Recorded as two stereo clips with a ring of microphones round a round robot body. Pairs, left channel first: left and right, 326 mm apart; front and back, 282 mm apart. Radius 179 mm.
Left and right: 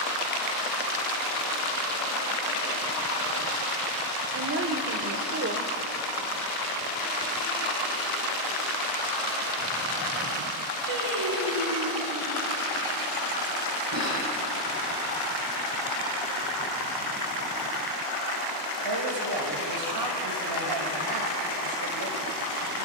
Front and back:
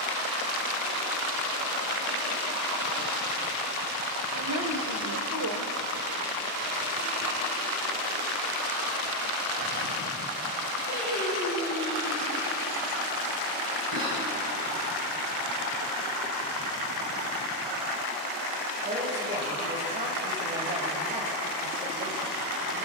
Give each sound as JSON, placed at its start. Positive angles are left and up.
{"t": 4.3, "sound": "a woman speaking", "azimuth_deg": -145, "distance_m": 1.7}
{"t": 10.9, "sound": "singing", "azimuth_deg": -80, "distance_m": 8.5}
{"t": 13.9, "sound": "a cough", "azimuth_deg": -135, "distance_m": 9.0}
{"t": 18.8, "sound": "a man speaking", "azimuth_deg": -110, "distance_m": 4.0}